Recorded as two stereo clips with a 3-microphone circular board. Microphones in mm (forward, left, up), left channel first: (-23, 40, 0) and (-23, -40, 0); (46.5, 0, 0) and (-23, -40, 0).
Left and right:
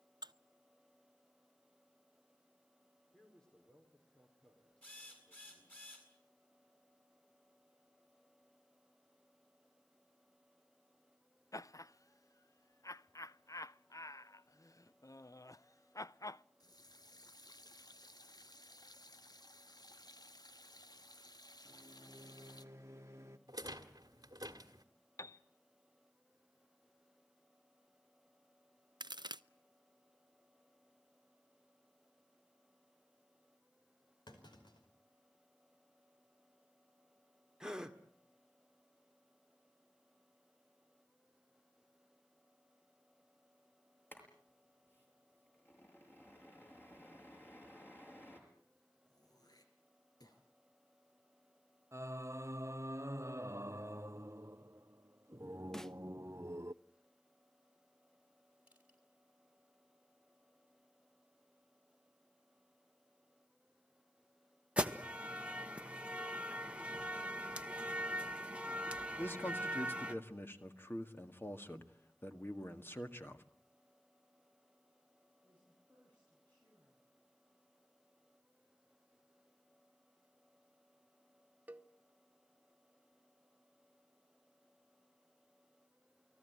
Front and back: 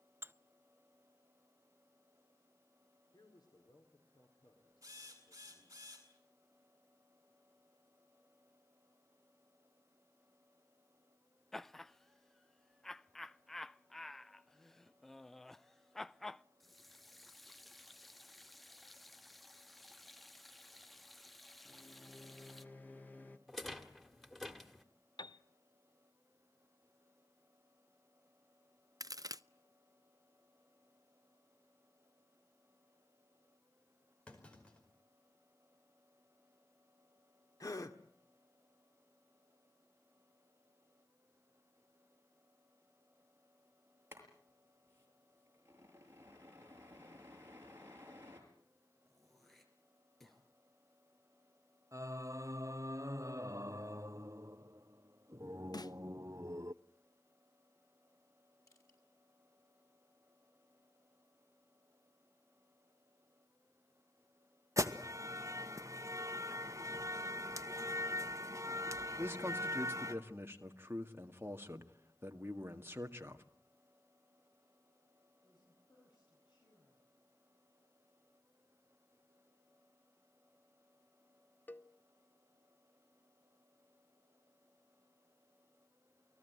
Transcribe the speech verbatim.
Here was the wealth of propellers. uh, This constitutes the definition of truth and falsehood that we were in search of.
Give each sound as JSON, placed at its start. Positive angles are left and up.
{"t": 0.2, "sound": "dishes clattering", "azimuth_deg": -95, "distance_m": 0.5}
{"t": 3.1, "sound": "a man speaking", "azimuth_deg": 10, "distance_m": 4.0}
{"t": 4.8, "sound": "a drill", "azimuth_deg": 160, "distance_m": 7.5}
{"t": 11.5, "sound": "laughter", "azimuth_deg": 115, "distance_m": 0.5}
{"t": 16.6, "sound": "a running tap", "azimuth_deg": 120, "distance_m": 1.0}
{"t": 21.6, "sound": "a microwave", "azimuth_deg": -40, "distance_m": 1.5}
{"t": 23.5, "sound": "a rattle", "azimuth_deg": -55, "distance_m": 1.8}
{"t": 25.2, "sound": "a piano", "azimuth_deg": 45, "distance_m": 0.9}
{"t": 29.0, "sound": "a crack", "azimuth_deg": -110, "distance_m": 0.5}
{"t": 34.3, "sound": "a clunk", "azimuth_deg": 105, "distance_m": 5.0}
{"t": 37.6, "sound": "a gasp", "azimuth_deg": -10, "distance_m": 1.6}
{"t": 44.1, "sound": "boiling", "azimuth_deg": 150, "distance_m": 6.5}
{"t": 49.0, "sound": "throat clearing", "azimuth_deg": 120, "distance_m": 4.0}
{"t": 51.9, "sound": "singing", "azimuth_deg": -125, "distance_m": 0.6}
{"t": 55.7, "sound": "a snare drum", "azimuth_deg": 5, "distance_m": 0.8}
{"t": 58.7, "sound": "crushing", "azimuth_deg": -20, "distance_m": 5.5}
{"t": 64.8, "sound": "an alarm", "azimuth_deg": -155, "distance_m": 1.3}
{"t": 69.2, "sound": "a man speaking", "azimuth_deg": 150, "distance_m": 1.9}
{"t": 75.4, "sound": "a woman speaking", "azimuth_deg": 20, "distance_m": 7.5}
{"t": 81.7, "sound": "a cowbell", "azimuth_deg": -30, "distance_m": 1.0}